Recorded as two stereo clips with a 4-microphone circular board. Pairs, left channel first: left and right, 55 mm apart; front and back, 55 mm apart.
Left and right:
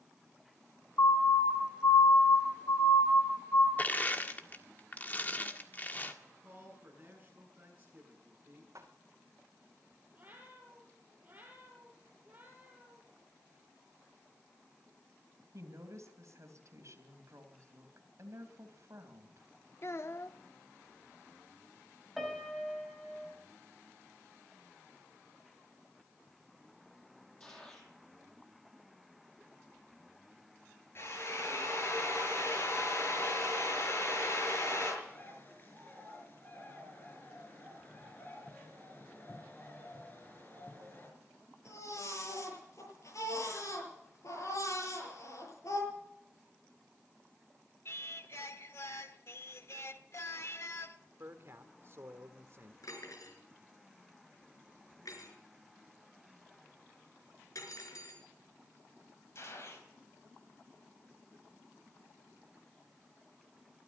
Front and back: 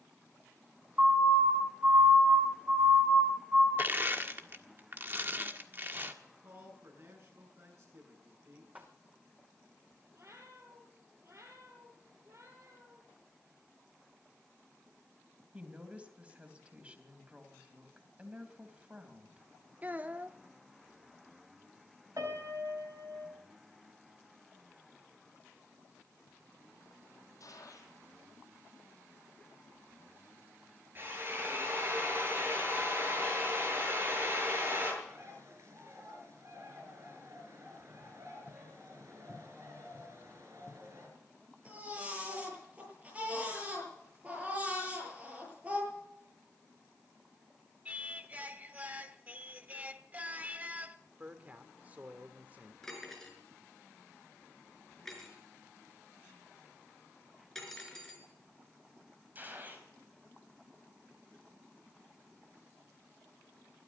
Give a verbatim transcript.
Call for National Thanksgiving, Pete. He noticed this hesitation in Girl's look, and therefore frowned. Uh. Fur cap, soiled and sink.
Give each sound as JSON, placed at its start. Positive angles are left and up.
{"t": 1.0, "sound": "a siren", "azimuth_deg": 115, "distance_m": 7.0}
{"t": 3.8, "sound": "crushing", "azimuth_deg": 140, "distance_m": 1.5}
{"t": 6.2, "sound": "a man speaking", "azimuth_deg": -145, "distance_m": 8.5}
{"t": 8.8, "sound": "footsteps", "azimuth_deg": -120, "distance_m": 3.0}
{"t": 10.1, "sound": "a cat meowing", "azimuth_deg": -150, "distance_m": 4.5}
{"t": 15.5, "sound": "a woman speaking", "azimuth_deg": -115, "distance_m": 3.0}
{"t": 19.8, "sound": "a child speaking", "azimuth_deg": 125, "distance_m": 0.5}
{"t": 22.2, "sound": "a piano", "azimuth_deg": -175, "distance_m": 4.0}
{"t": 27.4, "sound": "a gunshot", "azimuth_deg": 20, "distance_m": 4.5}
{"t": 30.9, "sound": "a drill", "azimuth_deg": 135, "distance_m": 8.5}
{"t": 35.0, "sound": "a bird", "azimuth_deg": 150, "distance_m": 6.0}
{"t": 41.6, "sound": "a baby crying", "azimuth_deg": 115, "distance_m": 9.0}
{"t": 47.9, "sound": "singing", "azimuth_deg": 120, "distance_m": 1.1}
{"t": 51.1, "sound": "a man speaking", "azimuth_deg": -120, "distance_m": 1.7}
{"t": 52.8, "sound": "cutlery clinking", "azimuth_deg": 85, "distance_m": 4.5}
{"t": 59.4, "sound": "a gunshot", "azimuth_deg": 125, "distance_m": 4.5}